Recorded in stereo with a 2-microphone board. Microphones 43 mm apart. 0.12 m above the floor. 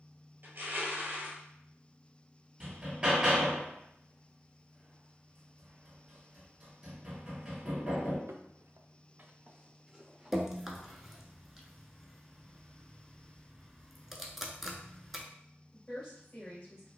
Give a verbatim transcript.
First series was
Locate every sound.
0.4 s crushing: 50° right (ahead or behind), 1.2 m
2.6 s hammering: 30° right (ahead or behind), 1.9 m
8.3 s footsteps: 80° right, 0.6 m; by 10.9 s 5° left (ahead or behind), 1.4 m
10.3 s dripping: 5° right (ahead or behind), 0.5 m
15.7 s a woman speaking: 30° left (ahead or behind), 1.9 m